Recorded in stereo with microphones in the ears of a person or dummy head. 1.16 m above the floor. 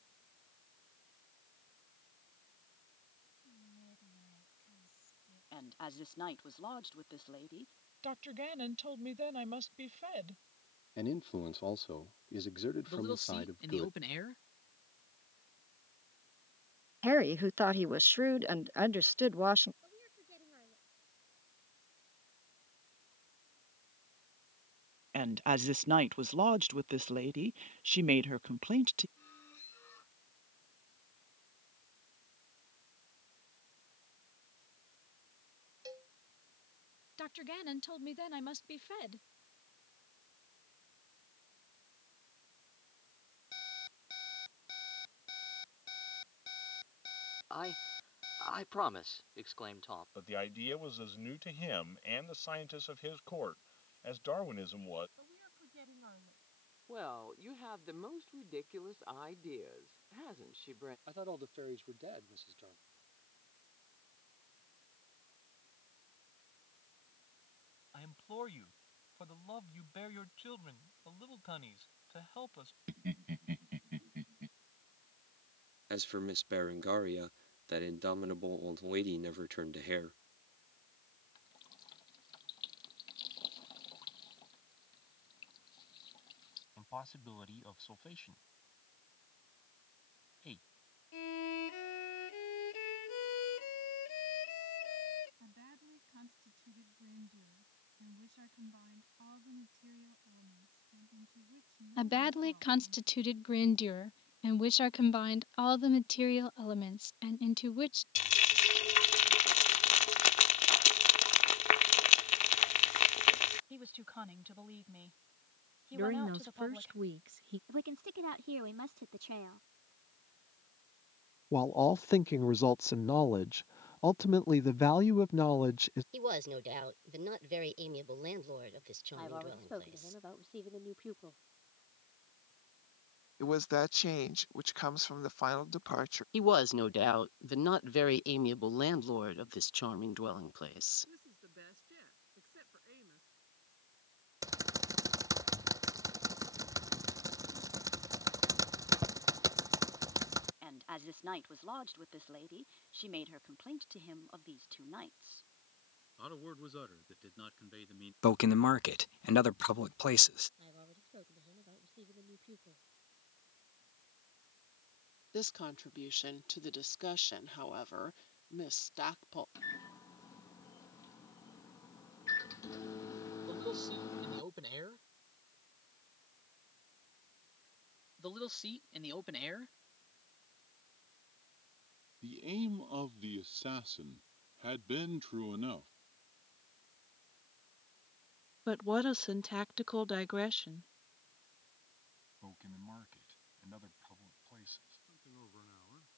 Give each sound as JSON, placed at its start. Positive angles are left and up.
{"t": 3.4, "sound": "whispering", "side_deg": 65}
{"t": 5.5, "sound": "a woman speaking", "side_deg": 25}
{"t": 8.0, "sound": "a woman speaking", "side_deg": -40}
{"t": 11.0, "sound": "a man speaking", "side_deg": 30}
{"t": 12.9, "sound": "a man speaking", "side_deg": 45}
{"t": 17.0, "sound": "a woman speaking", "side_deg": -15}
{"t": 19.8, "sound": "a woman speaking", "side_deg": -15}
{"t": 25.1, "sound": "a woman speaking", "side_deg": -35}
{"t": 29.2, "sound": "a squeak", "side_deg": 10}
{"t": 35.9, "sound": "a cowbell", "side_deg": -20}
{"t": 37.2, "sound": "a woman speaking", "side_deg": 50}
{"t": 43.5, "sound": "an alarm clock", "side_deg": 25}
{"t": 47.5, "sound": "a man speaking", "side_deg": 10}
{"t": 50.1, "sound": "a man speaking", "side_deg": 15}
{"t": 55.2, "sound": "a woman speaking", "side_deg": -65}
{"t": 56.9, "sound": "a woman speaking", "side_deg": -5}
{"t": 61.1, "sound": "a man speaking", "side_deg": -35}
{"t": 67.9, "sound": "a man speaking", "side_deg": 35}
{"t": 72.9, "sound": "laughter", "side_deg": -45}
{"t": 75.9, "sound": "a man speaking", "side_deg": -55}
{"t": 81.3, "sound": "dripping", "side_deg": 25}
{"t": 86.8, "sound": "a man speaking", "side_deg": 10}
{"t": 91.1, "sound": "a violin", "side_deg": 70}
{"t": 95.4, "sound": "a woman speaking", "side_deg": -55}
{"t": 102.0, "sound": "a woman speaking", "side_deg": 25}
{"t": 108.2, "sound": "frying", "side_deg": 40}
{"t": 113.7, "sound": "a woman speaking", "side_deg": -10}
{"t": 115.9, "sound": "a woman speaking", "side_deg": -55}
{"t": 117.7, "sound": "a woman speaking", "side_deg": -80}
{"t": 121.5, "sound": "a man speaking", "side_deg": 15}
{"t": 126.1, "sound": "a woman speaking", "side_deg": -45}
{"t": 129.2, "sound": "a woman speaking", "side_deg": 0}
{"t": 133.4, "sound": "a woman speaking", "side_deg": 80}
{"t": 136.3, "sound": "a woman speaking", "side_deg": 75}
{"t": 141.1, "sound": "a woman speaking", "side_deg": -55}
{"t": 144.4, "sound": "typing on a keyboard", "side_deg": -15}
{"t": 150.6, "sound": "a woman speaking", "side_deg": -5}
{"t": 156.2, "sound": "a man speaking", "side_deg": 0}
{"t": 158.2, "sound": "a man speaking", "side_deg": 70}
{"t": 160.6, "sound": "a woman speaking", "side_deg": -30}
{"t": 165.3, "sound": "a woman speaking", "side_deg": 45}
{"t": 169.6, "sound": "a microwave", "side_deg": 20}
{"t": 173.4, "sound": "a man speaking", "side_deg": -25}
{"t": 178.2, "sound": "a man speaking", "side_deg": -5}
{"t": 182.2, "sound": "a man speaking", "side_deg": -35}
{"t": 188.7, "sound": "a woman speaking", "side_deg": -5}
{"t": 192.4, "sound": "a man speaking", "side_deg": -10}
{"t": 195.1, "sound": "a man speaking", "side_deg": 45}